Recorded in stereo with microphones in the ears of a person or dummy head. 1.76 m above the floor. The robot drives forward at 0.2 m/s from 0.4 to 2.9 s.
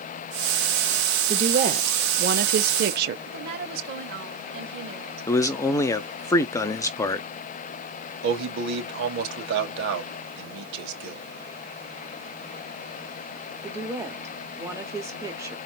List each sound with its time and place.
1.3 s a woman speaking: 45° right (ahead or behind), 1.1 m; by 3.2 s 60° right (ahead or behind), 0.9 m
3.3 s a woman speaking: 65° right (ahead or behind), 1.5 m
5.3 s a man speaking: 20° left (ahead or behind), 0.5 m
8.2 s a man speaking: 65° right (ahead or behind), 1.9 m
13.6 s a woman speaking: 10° right (ahead or behind), 1.1 m